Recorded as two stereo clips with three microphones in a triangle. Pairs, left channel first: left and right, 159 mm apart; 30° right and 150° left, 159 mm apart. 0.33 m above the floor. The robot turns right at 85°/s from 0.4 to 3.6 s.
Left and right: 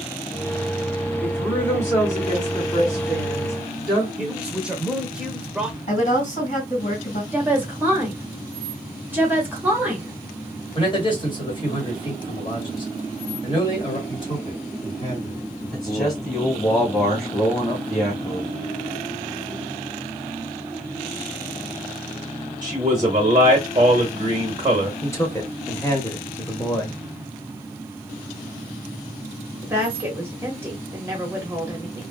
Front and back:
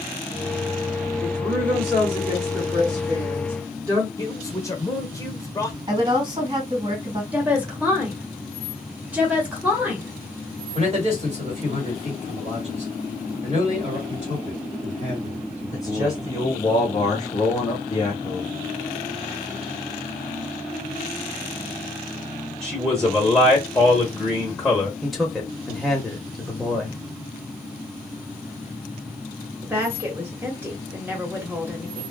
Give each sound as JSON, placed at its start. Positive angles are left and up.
{"t": 1.2, "sound": "a woman speaking", "azimuth_deg": -10, "distance_m": 1.4}
{"t": 4.2, "sound": "a man speaking", "azimuth_deg": -15, "distance_m": 0.8}
{"t": 5.9, "sound": "a woman speaking", "azimuth_deg": 100, "distance_m": 2.0}
{"t": 7.3, "sound": "a woman speaking", "azimuth_deg": -145, "distance_m": 1.2}
{"t": 10.8, "sound": "a man speaking", "azimuth_deg": 135, "distance_m": 1.8}
{"t": 14.1, "sound": "a man speaking", "azimuth_deg": 135, "distance_m": 1.9}
{"t": 15.7, "sound": "a man speaking", "azimuth_deg": 15, "distance_m": 1.5}
{"t": 22.6, "sound": "a man speaking", "azimuth_deg": -115, "distance_m": 1.0}
{"t": 25.0, "sound": "a man speaking", "azimuth_deg": 60, "distance_m": 0.8}
{"t": 29.6, "sound": "a woman speaking", "azimuth_deg": -145, "distance_m": 0.9}